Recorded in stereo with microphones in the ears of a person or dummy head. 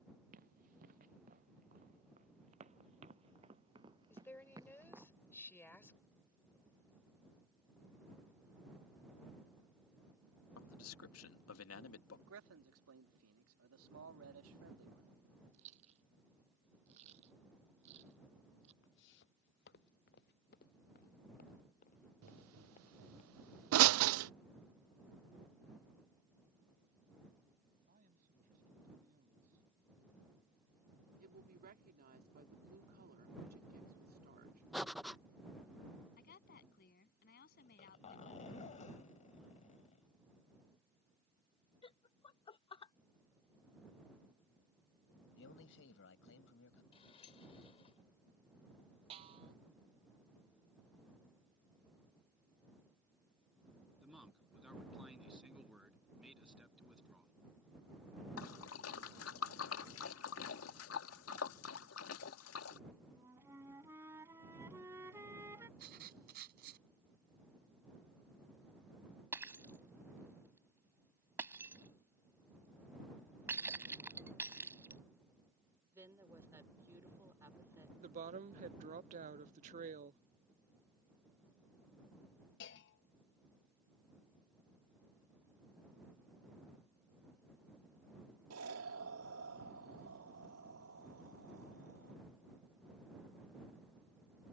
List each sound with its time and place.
0.3 s running footsteps: 50° right (ahead or behind); by 5.1 s 10° right (ahead or behind)
4.1 s a woman speaking: 10° left (ahead or behind)
10.6 s a man speaking: 85° left
12.3 s a man speaking: 75° right (ahead or behind)
15.5 s chewing: 40° right (ahead or behind)
18.8 s footsteps: 65° left (ahead or behind); by 23.2 s 30° left (ahead or behind)
22.2 s a pop: 75° right (ahead or behind)
27.9 s a man speaking: 45° right (ahead or behind)
31.2 s a woman speaking: 45° right (ahead or behind)
34.7 s breathing: 5° right (ahead or behind)
36.2 s a woman speaking: 50° left (ahead or behind)
37.6 s a zipper: 40° left (ahead or behind)
41.8 s laughter: 30° left (ahead or behind)
45.4 s a man speaking: 75° left (ahead or behind)
46.9 s a sliding door: 30° left (ahead or behind)
49.1 s a snare drum: 35° right (ahead or behind)
54.0 s a man speaking: 10° right (ahead or behind)
58.4 s a splash: 85° left
63.1 s a flute: 15° right (ahead or behind)
65.8 s writing: 55° right (ahead or behind)
69.3 s breaking glass: 15° right (ahead or behind)
75.9 s a woman speaking: 15° right (ahead or behind)
78.0 s a woman speaking: 40° right (ahead or behind)
82.6 s a clunk: 65° left (ahead or behind)
88.5 s an explosion: 85° right